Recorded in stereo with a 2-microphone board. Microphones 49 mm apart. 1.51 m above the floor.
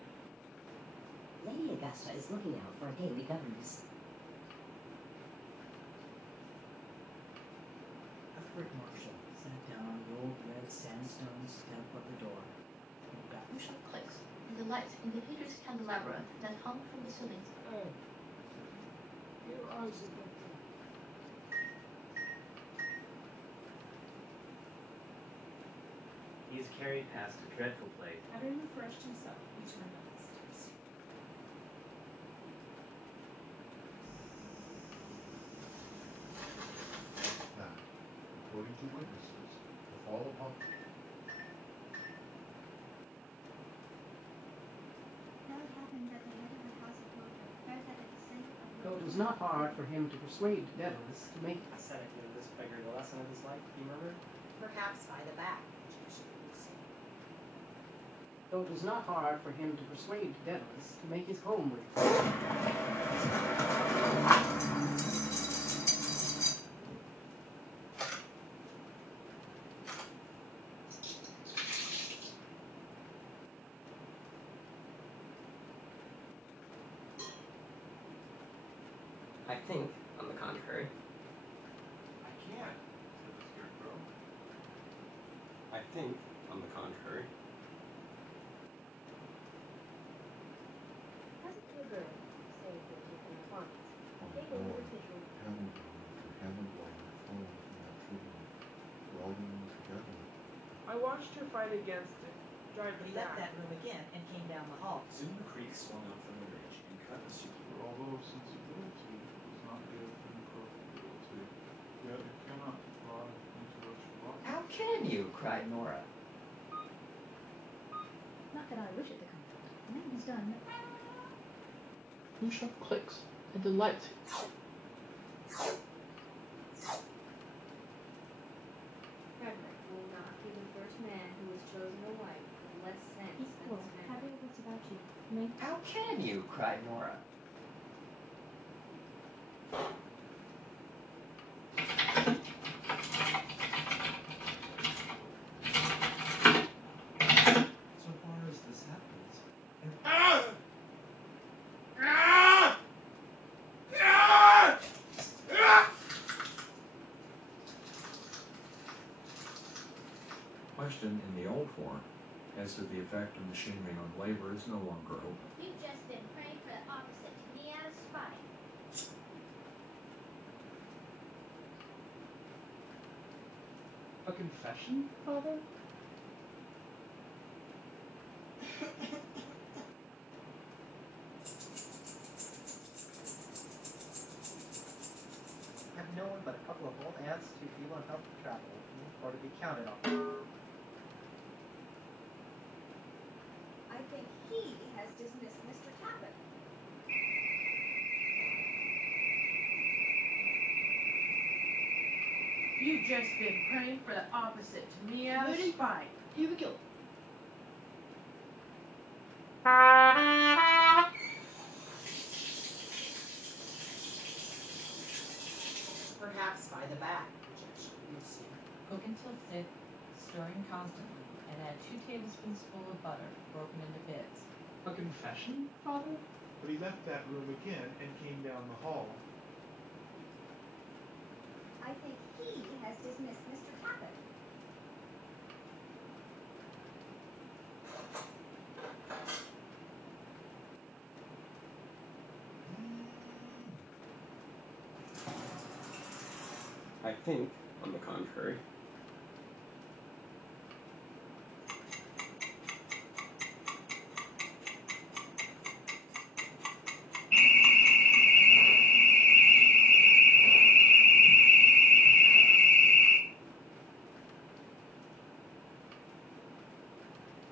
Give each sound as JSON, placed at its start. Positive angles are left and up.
{"t": 1.4, "sound": "a woman speaking", "side_deg": -55, "distance_m": 2.0}
{"t": 8.3, "sound": "a man speaking", "side_deg": -50, "distance_m": 0.8}
{"t": 13.5, "sound": "a woman speaking", "side_deg": -80, "distance_m": 1.8}
{"t": 17.6, "sound": "a man speaking", "side_deg": -10, "distance_m": 1.3}
{"t": 21.5, "sound": "a microwave", "side_deg": -60, "distance_m": 0.6}
{"t": 26.5, "sound": "a man speaking", "side_deg": -70, "distance_m": 1.7}
{"t": 28.3, "sound": "a woman speaking", "side_deg": -60, "distance_m": 1.6}
{"t": 34.0, "sound": "crumpling", "side_deg": -45, "distance_m": 1.8}
{"t": 37.5, "sound": "a man speaking", "side_deg": -70, "distance_m": 2.5}
{"t": 40.6, "sound": "a microwave", "side_deg": -45, "distance_m": 2.5}
{"t": 45.5, "sound": "a woman speaking", "side_deg": -55, "distance_m": 2.5}
{"t": 48.8, "sound": "a man speaking", "side_deg": -20, "distance_m": 0.6}
{"t": 51.7, "sound": "a man speaking", "side_deg": -70, "distance_m": 0.9}
{"t": 54.6, "sound": "a woman speaking", "side_deg": -75, "distance_m": 1.0}
{"t": 58.5, "sound": "a man speaking", "side_deg": -45, "distance_m": 1.8}
{"t": 62.0, "sound": "a zipper", "side_deg": 65, "distance_m": 0.6}
{"t": 66.6, "sound": "a camera shutter", "side_deg": 15, "distance_m": 1.0}
{"t": 70.9, "sound": "a splash", "side_deg": -50, "distance_m": 2.5}
{"t": 77.2, "sound": "a cowbell", "side_deg": -40, "distance_m": 1.2}
{"t": 79.5, "sound": "a man speaking", "side_deg": 35, "distance_m": 1.1}
{"t": 82.2, "sound": "a man speaking", "side_deg": -45, "distance_m": 2.5}
{"t": 85.7, "sound": "a man speaking", "side_deg": -85, "distance_m": 1.4}
{"t": 91.4, "sound": "a woman speaking", "side_deg": -70, "distance_m": 1.8}
{"t": 94.2, "sound": "a man speaking", "side_deg": -35, "distance_m": 1.6}
{"t": 100.9, "sound": "a woman speaking", "side_deg": -45, "distance_m": 0.6}
{"t": 103.0, "sound": "a man speaking", "side_deg": -90, "distance_m": 1.0}
{"t": 105.1, "sound": "a man speaking", "side_deg": -50, "distance_m": 2.0}
{"t": 107.7, "sound": "a man speaking", "side_deg": -35, "distance_m": 1.7}
{"t": 114.4, "sound": "a woman speaking", "side_deg": 50, "distance_m": 1.2}
{"t": 116.7, "sound": "a camera shutter", "side_deg": -80, "distance_m": 2.0}
{"t": 118.5, "sound": "a woman speaking", "side_deg": 55, "distance_m": 0.5}
{"t": 120.7, "sound": "a cat meowing", "side_deg": -30, "distance_m": 1.5}
{"t": 122.4, "sound": "a woman speaking", "side_deg": -5, "distance_m": 0.5}
{"t": 124.3, "sound": "tape being pulled", "side_deg": -5, "distance_m": 0.6}
{"t": 129.4, "sound": "a woman speaking", "side_deg": -60, "distance_m": 1.9}
{"t": 133.4, "sound": "a woman speaking", "side_deg": 0, "distance_m": 0.6}
{"t": 135.6, "sound": "a woman speaking", "side_deg": -85, "distance_m": 1.4}
{"t": 139.7, "sound": "knocking", "side_deg": 60, "distance_m": 1.0}
{"t": 141.8, "sound": "typing on a keyboard", "side_deg": 70, "distance_m": 0.9}
{"t": 148.0, "sound": "a man speaking", "side_deg": 50, "distance_m": 1.3}
{"t": 150.1, "sound": "a scream", "side_deg": -50, "distance_m": 1.8}
{"t": 154.8, "sound": "tearing paper", "side_deg": -5, "distance_m": 1.4}
{"t": 160.8, "sound": "a man speaking", "side_deg": 65, "distance_m": 1.0}
{"t": 165.6, "sound": "a woman speaking", "side_deg": -50, "distance_m": 2.5}
{"t": 168.9, "sound": "scissors", "side_deg": -60, "distance_m": 2.5}
{"t": 174.3, "sound": "a woman speaking", "side_deg": -75, "distance_m": 1.0}
{"t": 178.6, "sound": "a cough", "side_deg": -60, "distance_m": 1.9}
{"t": 181.4, "sound": "keys jangling", "side_deg": -10, "distance_m": 1.4}
{"t": 185.9, "sound": "a man speaking", "side_deg": -15, "distance_m": 1.4}
{"t": 190.0, "sound": "a snare drum", "side_deg": 25, "distance_m": 1.6}
{"t": 193.9, "sound": "a woman speaking", "side_deg": 30, "distance_m": 0.9}
{"t": 197.1, "sound": "an alarm", "side_deg": 55, "distance_m": 1.2}
{"t": 202.8, "sound": "a woman speaking", "side_deg": -40, "distance_m": 1.9}
{"t": 205.3, "sound": "a child speaking", "side_deg": -25, "distance_m": 0.8}
{"t": 209.7, "sound": "a trumpet", "side_deg": 45, "distance_m": 0.6}
{"t": 211.1, "sound": "a running tap", "side_deg": -45, "distance_m": 1.0}
{"t": 216.2, "sound": "a woman speaking", "side_deg": -80, "distance_m": 2.5}
{"t": 218.9, "sound": "a woman speaking", "side_deg": 50, "distance_m": 1.3}
{"t": 224.8, "sound": "a woman speaking", "side_deg": -35, "distance_m": 1.3}
{"t": 226.6, "sound": "a man speaking", "side_deg": -75, "distance_m": 1.0}
{"t": 231.8, "sound": "a woman speaking", "side_deg": -65, "distance_m": 2.5}
{"t": 237.8, "sound": "cutlery clinking", "side_deg": -55, "distance_m": 1.5}
{"t": 242.6, "sound": "a phone buzzing", "side_deg": -60, "distance_m": 1.9}
{"t": 244.9, "sound": "keys jangling", "side_deg": -10, "distance_m": 0.7}
{"t": 247.0, "sound": "a man speaking", "side_deg": 70, "distance_m": 0.5}
{"t": 251.7, "sound": "ticking", "side_deg": 10, "distance_m": 0.5}
{"t": 257.3, "sound": "an alarm", "side_deg": 25, "distance_m": 0.6}